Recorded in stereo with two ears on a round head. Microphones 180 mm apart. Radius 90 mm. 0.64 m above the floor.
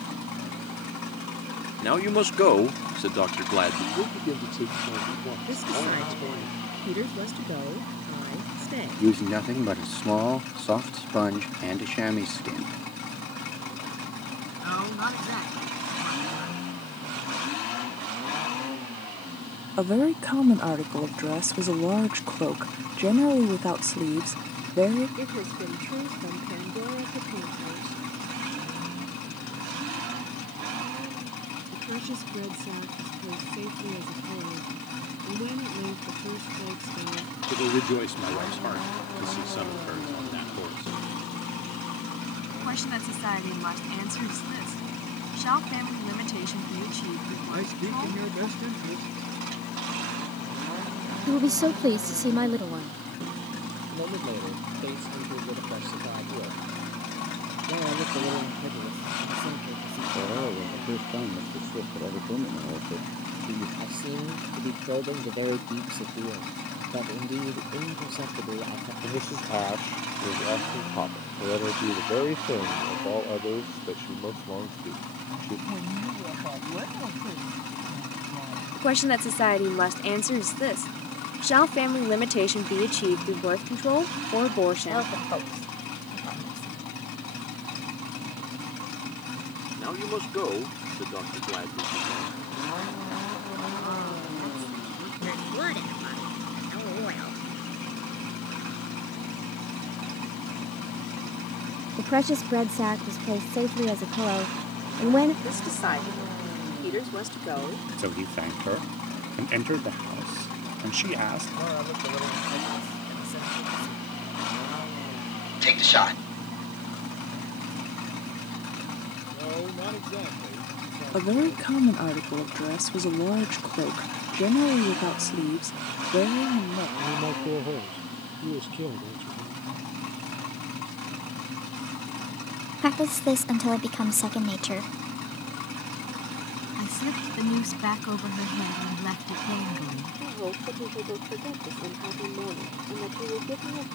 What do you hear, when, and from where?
1.8 s a man speaking: 50° left (ahead or behind)
3.9 s a man speaking: 25° left (ahead or behind)
5.5 s a woman speaking: 35° right (ahead or behind)
9.0 s a man speaking: 5° left (ahead or behind)
14.6 s a man speaking: 85° right
19.8 s a woman speaking: 10° right (ahead or behind)
25.2 s a woman speaking: 45° right (ahead or behind)
31.7 s a woman speaking: 35° right (ahead or behind)
37.5 s a man speaking: 55° left (ahead or behind)
42.5 s a woman speaking: 80° left
47.5 s a man speaking: 65° right (ahead or behind)
51.3 s a woman speaking: 20° right (ahead or behind)
53.9 s a man speaking: 45° right (ahead or behind)
57.7 s a man speaking: 45° right (ahead or behind)
60.1 s a man speaking: 10° right (ahead or behind)
63.8 s a man speaking: 25° right (ahead or behind)
69.0 s a man speaking: 15° left (ahead or behind)
75.7 s a woman speaking: 15° right (ahead or behind)
78.8 s a woman speaking: 30° left (ahead or behind)
84.9 s a woman speaking: 25° left (ahead or behind)
89.8 s a man speaking: 10° left (ahead or behind)
93.8 s a woman speaking: 60° right (ahead or behind)
95.2 s a woman speaking: 55° left (ahead or behind)
102.0 s a woman speaking: 15° right (ahead or behind)
105.4 s a woman speaking: 20° left (ahead or behind)
108.0 s a man speaking: 35° right (ahead or behind)
111.6 s a man speaking: 65° left (ahead or behind)
115.6 s a man speaking: 20° left (ahead or behind)
119.3 s a man speaking: 45° left (ahead or behind)
121.1 s a woman speaking: 50° left (ahead or behind)
127.0 s a man speaking: 25° right (ahead or behind)
132.8 s a woman speaking: centre (ahead or behind)
136.8 s a woman speaking: 75° left (ahead or behind)
140.2 s a woman speaking: 10° right (ahead or behind)